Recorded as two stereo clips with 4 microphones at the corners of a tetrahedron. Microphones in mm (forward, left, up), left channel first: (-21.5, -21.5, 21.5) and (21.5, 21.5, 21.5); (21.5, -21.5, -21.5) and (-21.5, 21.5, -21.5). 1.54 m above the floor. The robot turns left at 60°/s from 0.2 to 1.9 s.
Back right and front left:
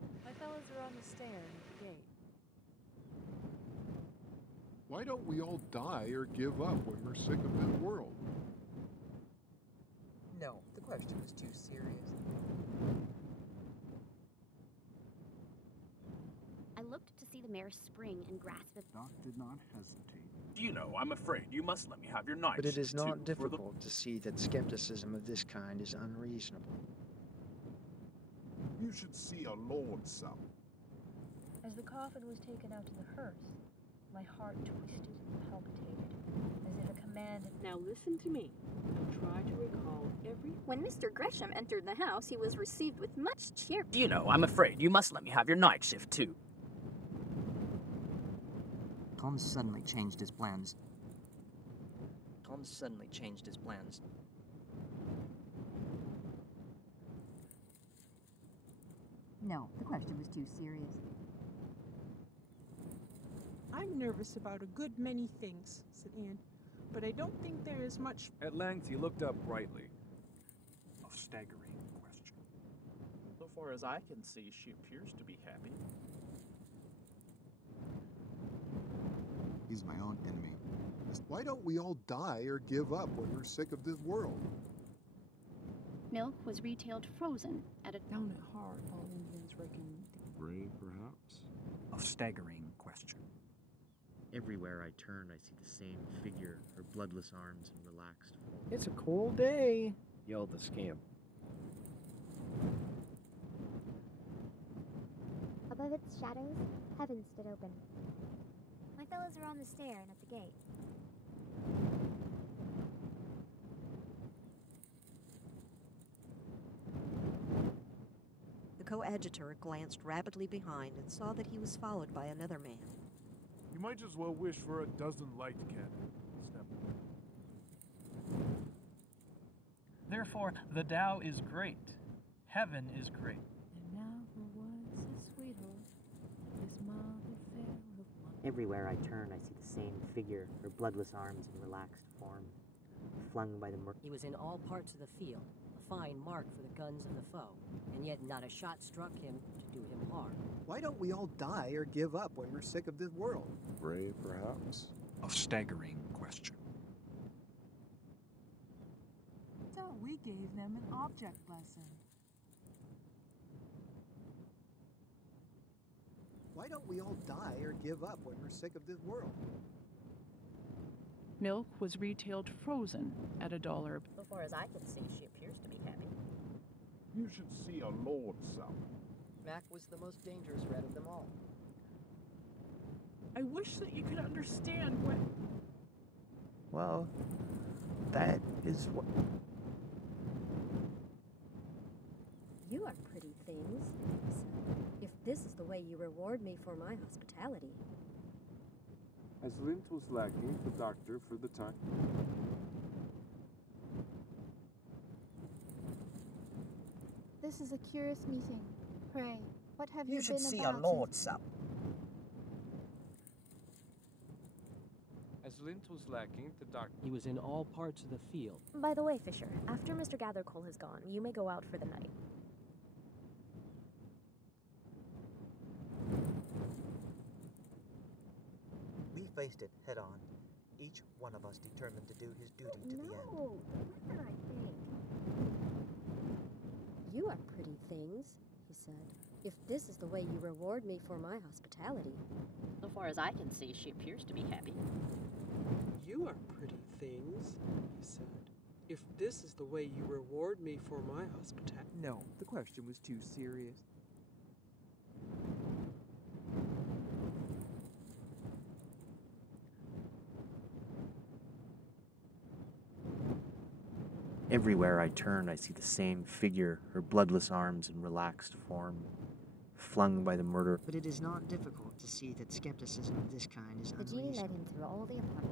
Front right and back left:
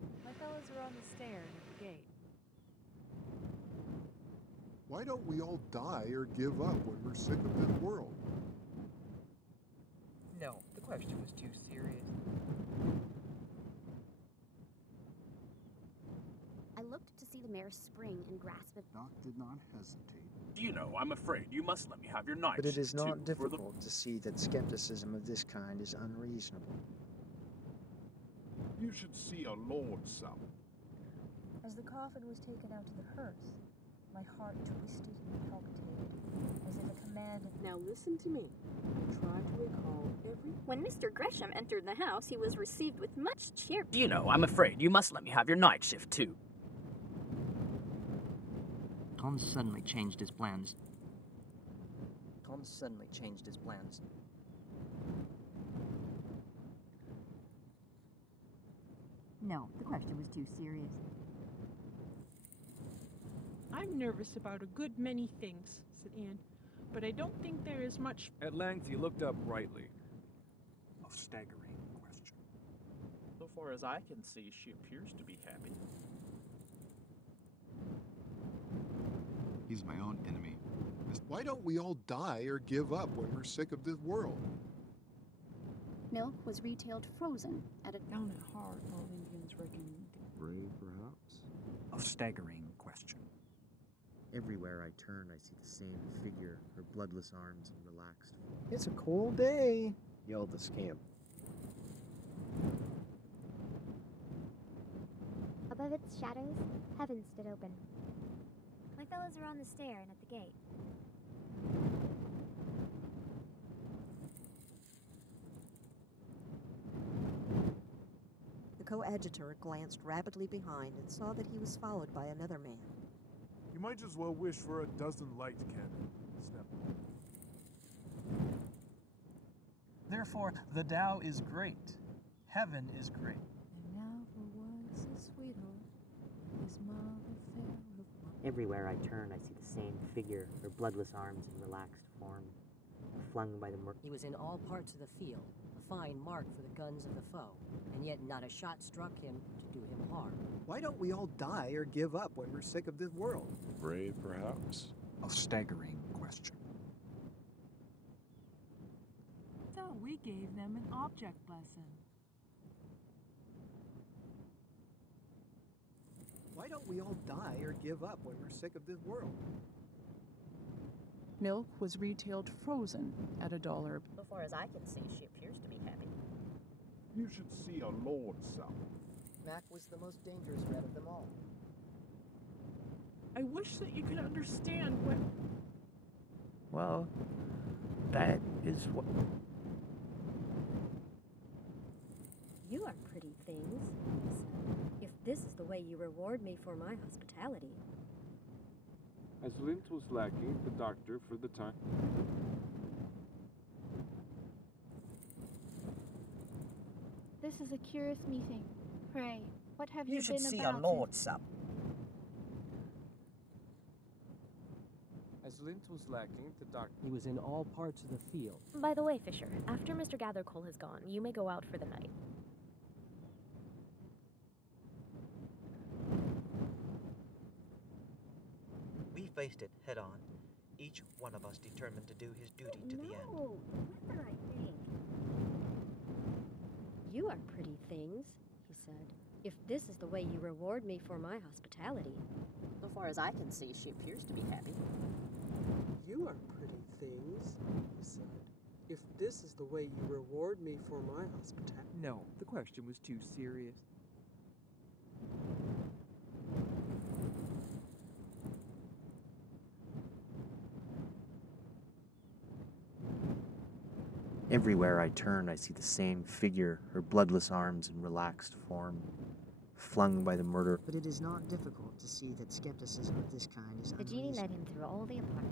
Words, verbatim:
My fellas are on the stair near the gate. Why don't we all die or give up when we're sick of this world? No, the question was too serious. I looked to see the mare spring and grasp it. Doc did not hesitate. You know, I'm afraid you must let me have your knife. But it is not difficult the... to see that skepticism of this kind is unreasonable. You should see a lord, son. As the coffin was taken out to the hearse, my heart twisted and palpitated, as if a command... Now listen to me, and try to recall every... When Mister Gresham entered the house, he was received with much cheer... You know, I'm afraid you must let me have your night shift, too. Tom suddenly changed his plans. Tom suddenly changed his plans. No, the question was too serious. I'm nervous about a good many things, said Anne, but I don't think there is much... At length, he looked up brightly. A staggering question. So far as I can see, she appears to be happy. He's my own enemy. Why don't we all die or give up when we're sick of this world? Milk was retailed frozen at a... Down at heart, all Indians reckon... Brave, perhaps? A staggering question. Everywhere I turn, I see the same figure, her bloodless arms and relaxed. It's a cold day, yelled the scamp. Above its shadows, heaven stood open. My fellows are on the stair and at the gate. The coadjutor glanced rapidly behind and saw that he was followed by another man. You might as well wish for a dozen light cannon. Snap. Therefore, the Tao is great. Heaven is great. And now for once a sweetheart, his mother fair of one. Everywhere I turn, I see the same figure, her bloodless arms and relaxed form, flung by the mur- He was in all parts of the field, a fine mark for the guns of the foe, and yet not a shot struck him to do him harm. Why don't we all die or give up when we're sick of this world? Brave, perhaps? A staggering question. So we gave them an object lesson. Why don't we all die or give up when we're sick of this world? Milk was retailed frozen at a dollar. So far as I can see, she appears to be happy. You should see a lord, son. Mac was the most dangerous red of them all. I wish that you could understand what... Well, that is what... You are pretty things, he said. If this is the way you reward me for my hospitality. As lint was lacking, the doctor, for the time... This is a curious meeting. Pray, what have you, you been about? You should see a lord, sir. As lint was lacking, the doctor... He was in all parts of the field. By the way, Fisher, after Mister Gathercole has gone, you may go out for the night. We faced it head on, each one of us determined to do his duty to no, the end. No, the weather, I think. You are pretty things, he said. If this is the way you reward me for my hospitality. So far as I can see, she appears to be happy. You are pretty things, he said. If this is the way you reward me for my hospitality. No, the question was too serious. Everywhere I turn, I see the same figure, her bloodless arms and relaxed form, flung by the murder. But it is not difficult to see that skepticism of this kind is unreasonable. The genie led him through all the apartments.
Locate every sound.
0.2 s a woman speaking: 50° right; by 2.1 s 150° right
4.9 s a man speaking: 160° left
10.3 s a woman speaking: 160° right
16.8 s a woman speaking: 115° left
18.9 s a man speaking: 170° left
20.6 s a man speaking: straight behind
22.6 s a man speaking: 60° right
28.8 s a man speaking: 100° right
31.6 s a woman speaking: 115° left
37.6 s a woman speaking: 155° left
40.7 s a woman speaking: 85° left
43.9 s a man speaking: 5° left
49.2 s a man speaking: 70° left
52.4 s a man speaking: 40° right
59.4 s a woman speaking: 175° right
63.7 s a woman speaking: 70° left
68.4 s a man speaking: 95° right
71.0 s a man speaking: straight ahead
73.4 s a woman speaking: 85° left
79.7 s a man speaking: 150° right
81.3 s a man speaking: 135° right
86.1 s a woman speaking: 25° right
88.1 s a woman speaking: 5° left
90.3 s a man speaking: 135° left
91.9 s a man speaking: 90° left
94.3 s a man speaking: 115° left
98.7 s a man speaking: 75° right
105.7 s a woman speaking: 130° right
109.0 s a woman speaking: 5° left
118.8 s a woman speaking: 125° left
123.7 s a man speaking: 10° right
130.1 s a man speaking: 160° left
133.7 s a woman speaking: 80° right
138.4 s a man speaking: 90° left
144.0 s a man speaking: straight ahead
150.7 s a man speaking: 5° left
153.7 s a man speaking: 135° right
155.2 s a man speaking: 40° right
159.7 s a woman speaking: 80° left
166.6 s a man speaking: 170° right
171.4 s a woman speaking: 155° left
174.2 s a woman speaking: 90° left
177.1 s a man speaking: 95° left
179.4 s a man speaking: 60° right
183.3 s a woman speaking: 90° left
186.7 s a man speaking: 15° left
192.6 s a woman speaking: 95° right
199.4 s a man speaking: 105° right
207.4 s a woman speaking: 25° left
210.1 s a man speaking: 175° right
215.4 s a man speaking: 150° left
217.0 s a man speaking: 125° left
218.7 s a woman speaking: 80° left
229.1 s a man speaking: 55° left
232.6 s a woman speaking: 10° left
237.1 s a woman speaking: 30° left
242.8 s a woman speaking: 115° left
246.0 s a woman speaking: 130° left
251.9 s a woman speaking: 85° left
264.5 s a man speaking: 5° right
270.9 s a man speaking: 145° left
274.0 s a woman speaking: 30° left